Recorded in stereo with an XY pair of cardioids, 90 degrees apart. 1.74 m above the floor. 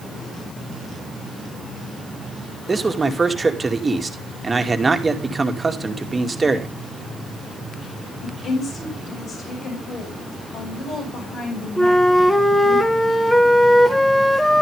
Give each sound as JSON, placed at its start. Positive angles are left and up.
{"t": 2.7, "sound": "a man speaking", "azimuth_deg": -25, "distance_m": 2.5}
{"t": 8.2, "sound": "a woman speaking", "azimuth_deg": 60, "distance_m": 6.5}
{"t": 11.8, "sound": "a flute", "azimuth_deg": 15, "distance_m": 1.5}